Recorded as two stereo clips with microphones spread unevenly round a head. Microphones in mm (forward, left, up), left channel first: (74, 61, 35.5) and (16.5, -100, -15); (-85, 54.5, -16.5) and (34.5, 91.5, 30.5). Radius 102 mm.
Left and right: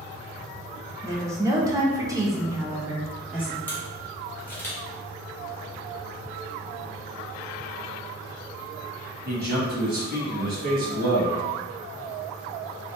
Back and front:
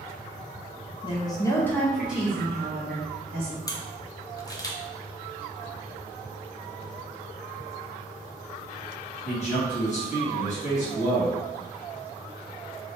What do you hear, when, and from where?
1.0 s a woman speaking: 170° right, 0.8 m; by 3.6 s 40° right, 1.1 m
3.7 s a camera shutter: 125° left, 0.7 m
9.2 s a man speaking: 140° right, 1.3 m